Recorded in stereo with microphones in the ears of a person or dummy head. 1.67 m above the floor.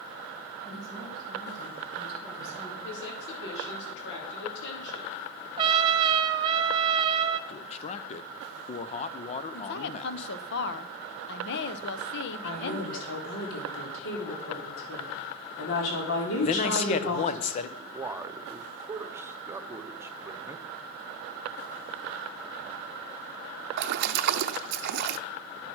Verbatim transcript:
His exhibitions attracted attention. To extract it, pour hot water Since on the mat. Since I have come so far, I may as well see the I end. Noticed how elegant the table appointments were, and I shall buy new. Then I see at once that it. Why, of course, that would explain it.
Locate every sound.
0.6 s a woman speaking: 30° left (ahead or behind), 7.5 m; by 2.7 s 20° left (ahead or behind), 5 m
2.8 s a woman speaking: 65° left (ahead or behind), 3.5 m
5.6 s a trumpet: 30° right (ahead or behind), 0.9 m
7.5 s a man speaking: 35° left (ahead or behind), 0.5 m
9.5 s a woman speaking: 65° left (ahead or behind), 1.0 m
12.4 s a woman speaking: 75° left (ahead or behind), 4 m
16.4 s a man speaking: 40° left (ahead or behind), 0.7 m
17.8 s a man speaking: 15° right (ahead or behind), 0.7 m
23.8 s a splash: 55° right (ahead or behind), 0.6 m